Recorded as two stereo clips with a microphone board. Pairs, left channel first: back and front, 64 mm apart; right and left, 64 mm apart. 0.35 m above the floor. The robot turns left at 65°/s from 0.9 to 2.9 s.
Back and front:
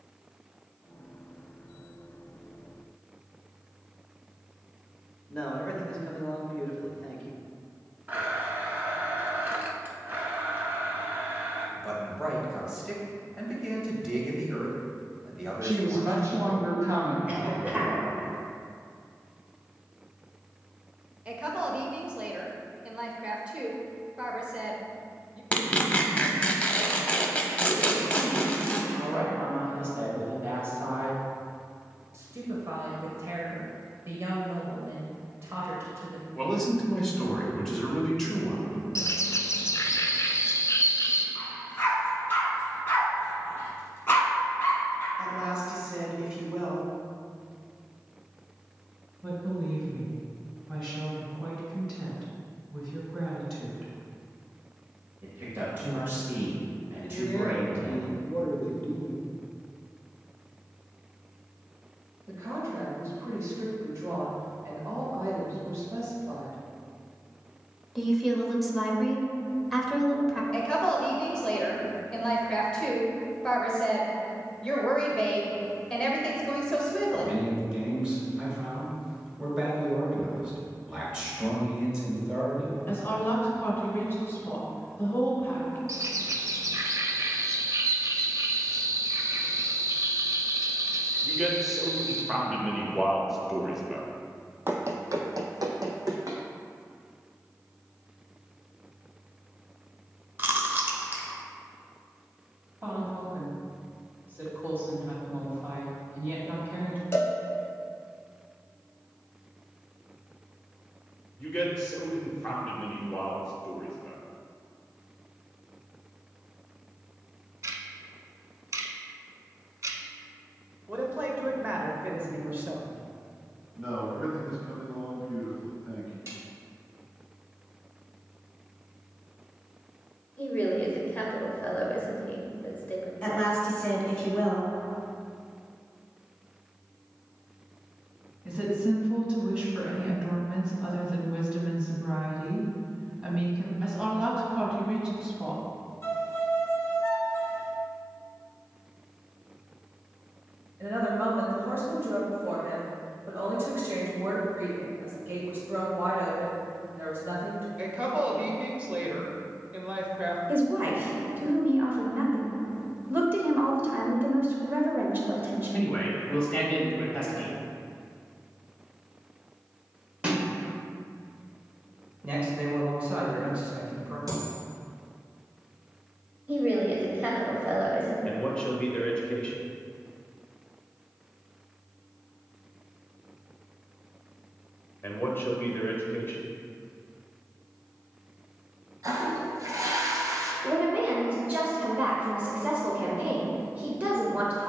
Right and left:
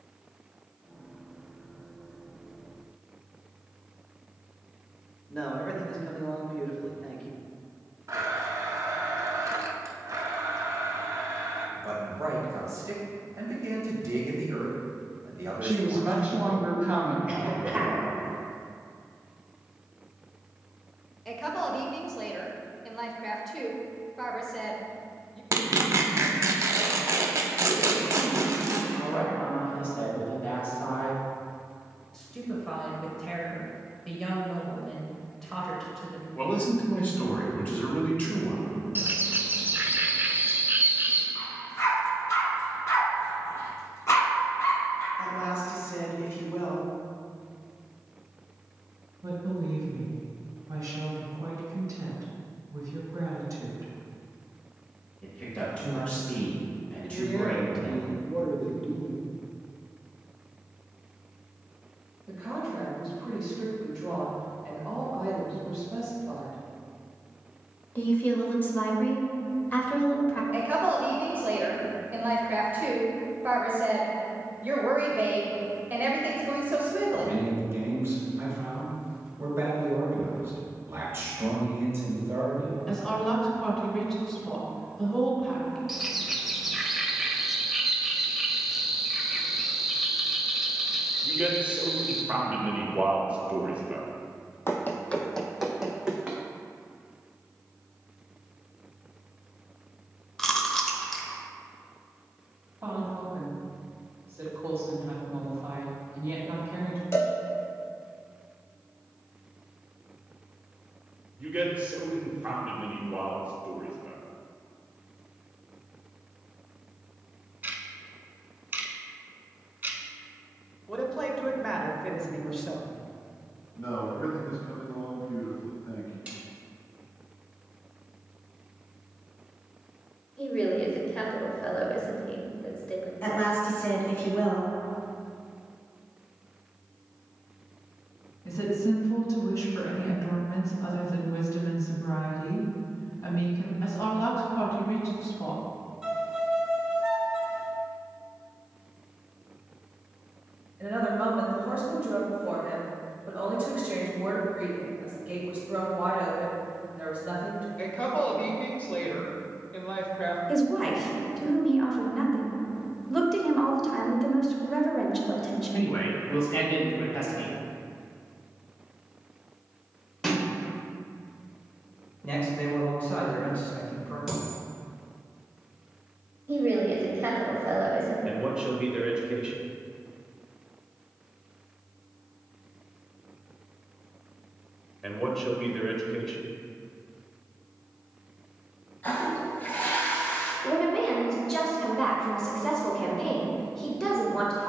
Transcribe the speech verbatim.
No, everything is coming along beautifully. Thank you. Button Bright got a stick and began to dig in the earth, but the others She was watched. much longer coming. A couple of evenings later, in Lifecraft two, Barbara said, All right, hung on his head with a bass tie. Stupefied with terror, the young nobleman tottered to the... Well, listen to my story, which is a really true one. At last he said, if you will. But believe me, I shall be quite content with your gratitude. It picked up too much steam, and two Where brave men... What are they doing? The contract was pretty strictly drawn, and all items were specified. Do you feel the lips vibrate? After a little practice... A couple of evenings later, in Lifecraft two, Barbara said, you're worried, babe, and everything's going so smoothly. Many of the games, I found, were badly organized, lacked strong hints into the R D. As our launch party reached the spot, the whole pack... You get so confounded many wild stories about it. Fallen Cauldron, said Coulson, half mollified, and yet not caring to... You get so confounded many wild stories about it. Would a plague do it matter if it isn't ever so? No, everything is coming along beautifully, thank you. He really is a capital fellow, isn't he? That Stapleton said. At last he said, if you will. Is it sinful to wish for any adornments other than wisdom and sobriety? A meek and... As our lax party reached the spot... In another moment, the horseman drew up before him, but only to exchange a word of greeting, as the gate was thrown wide open, and there was nothing to... A couple of evenings later, in Lifecraft... His wife, to whom he offered nothing, looked at him all the time with the most reverential attention. Anyway, we'll stand in for the custody. Next, they were alongside their unsuspecting partner. He really is a capital fellow, isn't he? And what shall be their education? And what shall be their education? When a man has just come back from a successful campaign, he doesn't want to fight.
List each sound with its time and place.
5.3 s a man speaking: 135° right, 0.9 m
8.1 s a blender: 60° left, 0.9 m
11.8 s a man speaking: 85° left, 1.8 m
15.6 s a woman speaking: 25° left, 1.7 m
17.2 s a cough: 40° left, 1.4 m
21.2 s a woman speaking: 20° right, 0.8 m
25.5 s tearing paper: 110° left, 0.7 m
28.9 s a woman speaking: 45° right, 1.7 m
32.1 s a woman speaking: 5° right, 1.1 m
36.4 s a man speaking: 105° right, 1.3 m
39.0 s a bird: 145° left, 0.6 m
41.4 s a dog barking: 120° right, 1.2 m
45.2 s a woman speaking: 70° right, 1.6 m
49.2 s a woman speaking: 75° left, 2 m
55.2 s a man speaking: 30° right, 1.7 m
57.0 s a man speaking: 170° right, 0.8 m
62.3 s a woman speaking: 10° left, 1.8 m
68.0 s a woman speaking: 90° right, 0.9 m
70.5 s a woman speaking: 115° left, 1.2 m
77.1 s a man speaking: 70° left, 1.8 m
82.9 s a woman speaking: 170° right, 1.3 m
85.9 s a bird: 5° left, 0.6 m
91.2 s a man speaking: 75° left, 0.8 m
94.7 s running footsteps: 50° right, 0.6 m; by 96.4 s 15° left, 1.4 m
100.4 s chewing: 10° right, 0.8 m
102.8 s a woman speaking: 50° left, 2 m
107.1 s a cowbell: 130° right, 1.4 m
111.4 s a man speaking: 120° left, 0.9 m
117.6 s ticking: 35° left, 0.6 m
120.9 s a man speaking: 15° right, 0.9 m
123.8 s a man speaking: 85° right, 1.9 m
126.3 s a snare drum: 25° left, 1.7 m
130.4 s a woman speaking: 145° right, 1.0 m
133.2 s a woman speaking: 115° right, 1.8 m
138.4 s a woman speaking: 70° right, 1.9 m
143.8 s a woman speaking: 75° right, 1.8 m
146.0 s a violin: 165° left, 1.3 m
150.8 s a woman speaking: 30° left, 1.8 m
157.8 s a woman speaking: 45° right, 1.0 m
160.5 s a woman speaking: 5° right, 0.9 m
165.7 s a man speaking: 110° right, 1.5 m
170.2 s a snare drum: 15° right, 1.2 m
172.2 s a man speaking: 50° right, 1.6 m
174.3 s a dropped coin: 10° left, 1.9 m
176.5 s a woman speaking: 55° left, 1.6 m
178.2 s a man speaking: 140° left, 0.9 m
185.0 s a man speaking: 170° right, 1.0 m
189.0 s a toilet flushing: 30° right, 1.2 m
190.6 s a woman speaking: 20° right, 0.9 m